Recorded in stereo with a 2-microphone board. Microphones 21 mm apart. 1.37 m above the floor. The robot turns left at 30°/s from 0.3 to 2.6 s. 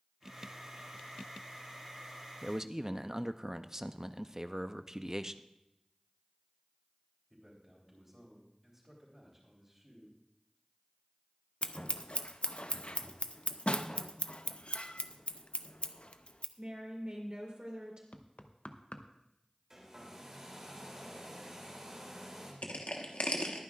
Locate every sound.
2.4 s a man speaking: 20° right (ahead or behind), 0.5 m; by 5.4 s 25° right (ahead or behind), 0.5 m
7.3 s a man speaking: 15° right (ahead or behind), 3.5 m
11.6 s scissors: 60° left (ahead or behind), 0.5 m
16.6 s a woman speaking: 45° right (ahead or behind), 3.5 m
18.1 s knocking: 75° left (ahead or behind), 0.8 m
19.7 s a hair dryer: 30° right (ahead or behind), 3 m
22.6 s crushing: 80° left, 1.3 m